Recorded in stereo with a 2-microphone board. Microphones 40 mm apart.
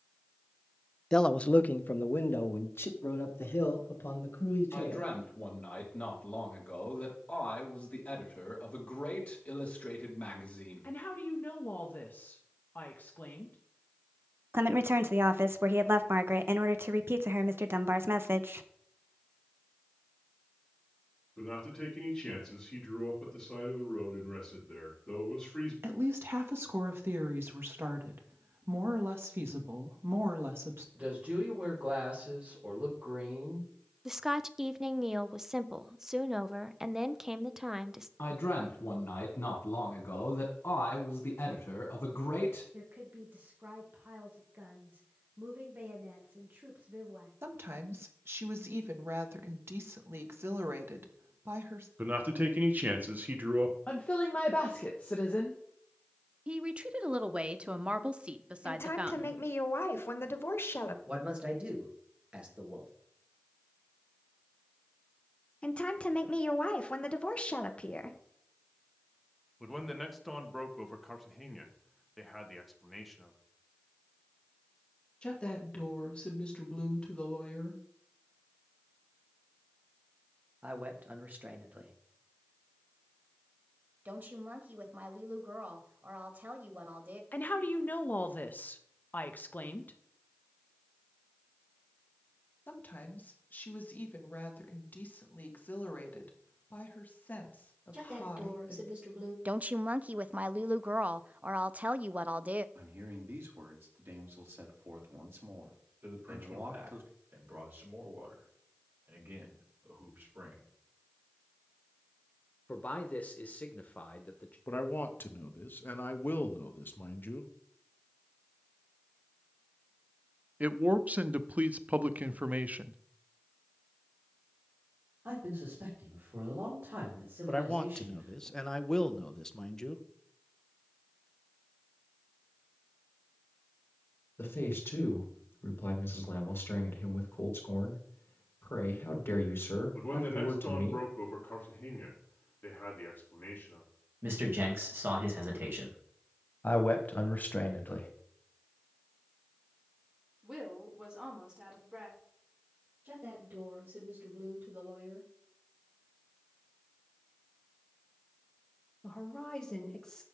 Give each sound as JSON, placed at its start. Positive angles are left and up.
{"t": 1.1, "sound": "a man speaking", "side_deg": 10, "distance_m": 0.6}
{"t": 4.7, "sound": "a man speaking", "side_deg": 30, "distance_m": 4.0}
{"t": 10.8, "sound": "a woman speaking", "side_deg": 50, "distance_m": 1.2}
{"t": 14.5, "sound": "a woman speaking", "side_deg": -70, "distance_m": 0.9}
{"t": 21.4, "sound": "a man speaking", "side_deg": 5, "distance_m": 5.0}
{"t": 25.8, "sound": "a woman speaking", "side_deg": -75, "distance_m": 1.9}
{"t": 30.9, "sound": "a woman speaking", "side_deg": -45, "distance_m": 5.5}
{"t": 34.0, "sound": "a woman speaking", "side_deg": -15, "distance_m": 0.7}
{"t": 38.2, "sound": "a man speaking", "side_deg": 90, "distance_m": 2.0}
{"t": 42.7, "sound": "a woman speaking", "side_deg": -55, "distance_m": 2.5}
{"t": 47.4, "sound": "a woman speaking", "side_deg": -80, "distance_m": 1.5}
{"t": 52.0, "sound": "a man speaking", "side_deg": -50, "distance_m": 1.2}
{"t": 53.9, "sound": "a woman speaking", "side_deg": 35, "distance_m": 1.4}
{"t": 56.5, "sound": "a woman speaking", "side_deg": -25, "distance_m": 0.8}
{"t": 58.6, "sound": "a woman speaking", "side_deg": 80, "distance_m": 1.2}
{"t": 61.1, "sound": "a man speaking", "side_deg": -30, "distance_m": 3.0}
{"t": 65.6, "sound": "a woman speaking", "side_deg": 30, "distance_m": 1.0}
{"t": 69.6, "sound": "a man speaking", "side_deg": 0, "distance_m": 1.7}
{"t": 75.2, "sound": "a woman speaking", "side_deg": 25, "distance_m": 2.5}
{"t": 80.6, "sound": "a man speaking", "side_deg": -45, "distance_m": 1.8}
{"t": 84.0, "sound": "a woman speaking", "side_deg": -55, "distance_m": 2.0}
{"t": 87.3, "sound": "a woman speaking", "side_deg": 45, "distance_m": 1.1}
{"t": 92.7, "sound": "a woman speaking", "side_deg": 45, "distance_m": 1.8}
{"t": 97.9, "sound": "a woman speaking", "side_deg": -40, "distance_m": 5.5}
{"t": 99.5, "sound": "a woman speaking", "side_deg": -35, "distance_m": 0.5}
{"t": 102.8, "sound": "a man speaking", "side_deg": -80, "distance_m": 2.5}
{"t": 106.0, "sound": "a man speaking", "side_deg": -65, "distance_m": 6.5}
{"t": 112.7, "sound": "a man speaking", "side_deg": 40, "distance_m": 0.9}
{"t": 114.7, "sound": "a man speaking", "side_deg": 55, "distance_m": 1.1}
{"t": 120.6, "sound": "a man speaking", "side_deg": -40, "distance_m": 0.6}
{"t": 125.2, "sound": "a man speaking", "side_deg": -80, "distance_m": 3.5}
{"t": 127.5, "sound": "a man speaking", "side_deg": 15, "distance_m": 0.9}
{"t": 134.4, "sound": "a man speaking", "side_deg": 70, "distance_m": 3.0}
{"t": 139.9, "sound": "a man speaking", "side_deg": 45, "distance_m": 3.0}
{"t": 144.2, "sound": "a man speaking", "side_deg": -65, "distance_m": 2.5}
{"t": 146.6, "sound": "a man speaking", "side_deg": 45, "distance_m": 1.1}
{"t": 150.4, "sound": "a woman speaking", "side_deg": -25, "distance_m": 5.5}
{"t": 153.0, "sound": "a woman speaking", "side_deg": -75, "distance_m": 5.0}
{"t": 159.0, "sound": "a woman speaking", "side_deg": 10, "distance_m": 2.5}